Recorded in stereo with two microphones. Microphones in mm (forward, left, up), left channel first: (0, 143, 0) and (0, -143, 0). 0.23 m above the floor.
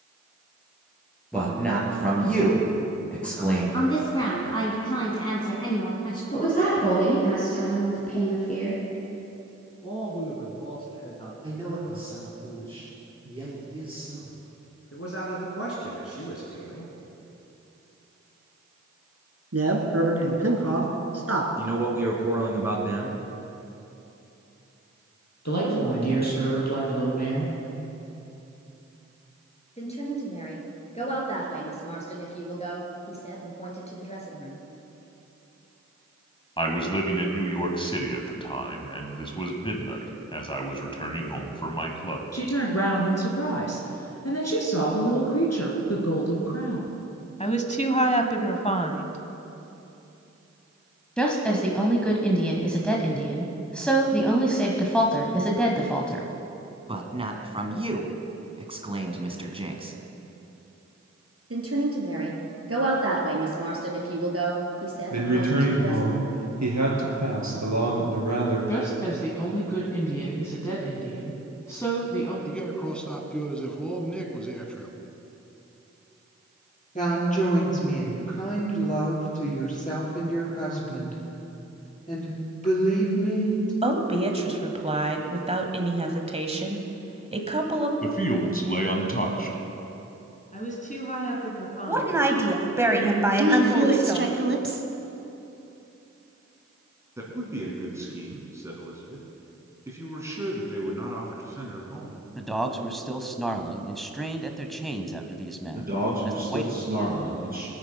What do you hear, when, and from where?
1.3 s a man speaking: 5° left (ahead or behind), 4 m
3.7 s a woman speaking: 15° left (ahead or behind), 1.9 m
6.3 s a woman speaking: 30° left (ahead or behind), 3.5 m
9.8 s a man speaking: 20° left (ahead or behind), 2 m
11.4 s a man speaking: 10° right (ahead or behind), 5 m
14.9 s a man speaking: 55° left (ahead or behind), 2.5 m
19.5 s a man speaking: 55° right (ahead or behind), 2.5 m
21.6 s a man speaking: 10° right (ahead or behind), 2 m
25.4 s a man speaking: 65° left (ahead or behind), 6 m
29.8 s a woman speaking: 20° left (ahead or behind), 3.5 m
36.6 s a man speaking: 20° left (ahead or behind), 1.8 m
42.3 s a woman speaking: 60° left (ahead or behind), 2.5 m
47.4 s a woman speaking: 25° left (ahead or behind), 1.1 m
51.2 s a woman speaking: 5° left (ahead or behind), 1.3 m
56.9 s a man speaking: 20° right (ahead or behind), 1.8 m
61.5 s a woman speaking: 50° right (ahead or behind), 4 m
65.1 s a man speaking: 75° right (ahead or behind), 4 m
68.7 s a woman speaking: 10° left (ahead or behind), 2 m
72.5 s a man speaking: 5° left (ahead or behind), 2.0 m
77.0 s a woman speaking: 25° left (ahead or behind), 5 m
83.8 s a woman speaking: 20° right (ahead or behind), 1.4 m
88.0 s a man speaking: 30° left (ahead or behind), 2 m
90.5 s a woman speaking: 25° left (ahead or behind), 2.5 m
91.9 s a woman speaking: 10° right (ahead or behind), 1.6 m
93.4 s a woman speaking: 45° right (ahead or behind), 1.5 m
97.2 s a man speaking: 10° right (ahead or behind), 3 m
102.3 s a man speaking: centre (ahead or behind), 1.1 m
105.7 s a man speaking: 30° right (ahead or behind), 3 m